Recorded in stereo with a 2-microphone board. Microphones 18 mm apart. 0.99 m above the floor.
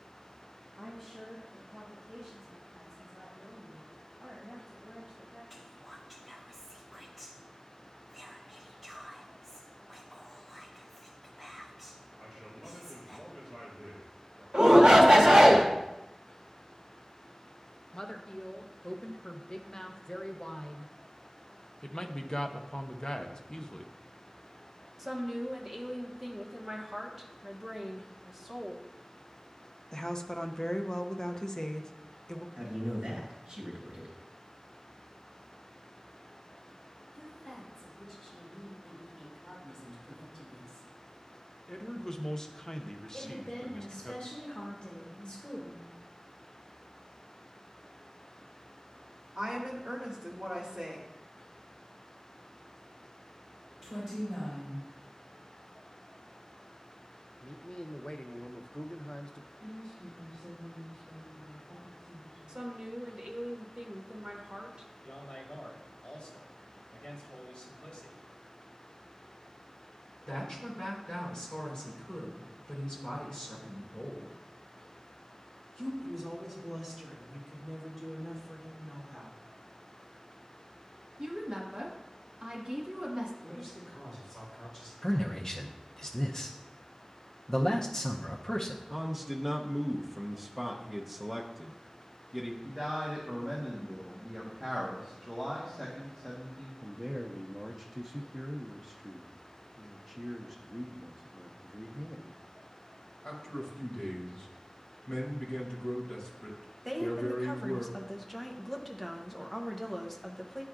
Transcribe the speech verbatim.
I'm sure the complications with classes not knowing are enough to wrench the practice. Want to know a secret? There are many times when all I can think about I shall love it as long as I live. Mother Eel opened her big mouth very wide. It might be got upon the guides easily. Some new and alien thing within my heart, my brain, my soul. The house got on very well without his aid. It will How do you know that? She retorted. The facts of which she immediately became cognizant prevented this. Edward was most kindly received. It had been an especially hard day in school. I am in earnest in what I say. Twenty-nine. Meet me in the waiting room of Guggenheim's Degrees. Some new and alien thing within my heart. John Nygaard, also, against holy simplicity. The Bachelor backed down as far as he could, but his body certainly bold. Cupid was always blustering. You could never do enough for him, no how. You remember? I gave you a message. What is the cause of self-consciousness? Her narration is this. The last summer, a person... Hans did not move from the spot he had selected. Yet he died at Ormendenville, near Paris, July second, seventeen... And there we marched to Superior Street, and the cheers greeted us on every hand. After a few days, men began to grow desperate. They had been the covers of those giant glyptodons or armadillos of the plate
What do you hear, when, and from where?
0.8 s a woman speaking: 5° left (ahead or behind), 1.1 m; by 5.4 s 15° left (ahead or behind), 5.5 m
5.5 s whispering: 5° right (ahead or behind), 3.5 m
12.2 s a man speaking: 5° right (ahead or behind), 3 m
14.5 s a shout: 60° right (ahead or behind), 1.3 m
17.9 s a woman speaking: 35° left (ahead or behind), 0.7 m
21.8 s a man speaking: 40° left (ahead or behind), 0.6 m
25.0 s a woman speaking: 10° right (ahead or behind), 1.2 m
29.9 s a woman speaking: 35° left (ahead or behind), 0.5 m
32.5 s a man speaking: 55° right (ahead or behind), 2.5 m
37.1 s a woman speaking: 15° left (ahead or behind), 3 m
41.7 s a man speaking: 30° left (ahead or behind), 0.6 m
43.1 s a woman speaking: 60° left (ahead or behind), 1.2 m
49.4 s a woman speaking: 55° right (ahead or behind), 1.8 m
53.8 s a woman speaking: 15° right (ahead or behind), 3.5 m
57.4 s a man speaking: 45° left (ahead or behind), 0.6 m
59.6 s a woman speaking: 30° left (ahead or behind), 3.5 m
62.5 s a woman speaking: 60° right (ahead or behind), 1.0 m
65.0 s a man speaking: 65° left (ahead or behind), 1.5 m
70.3 s a woman speaking: 40° left (ahead or behind), 3 m
76.0 s a woman speaking: 10° left (ahead or behind), 2 m
81.2 s a woman speaking: 60° right (ahead or behind), 1.4 m
83.4 s a man speaking: centre (ahead or behind), 2.5 m
85.0 s a man speaking: 25° left (ahead or behind), 0.5 m
88.9 s a man speaking: 5° right (ahead or behind), 0.6 m
92.6 s a man speaking: 10° left (ahead or behind), 1.3 m
96.8 s a man speaking: 10° right (ahead or behind), 0.6 m
103.2 s a man speaking: 55° left (ahead or behind), 2.0 m
106.8 s a woman speaking: 5° left (ahead or behind), 0.8 m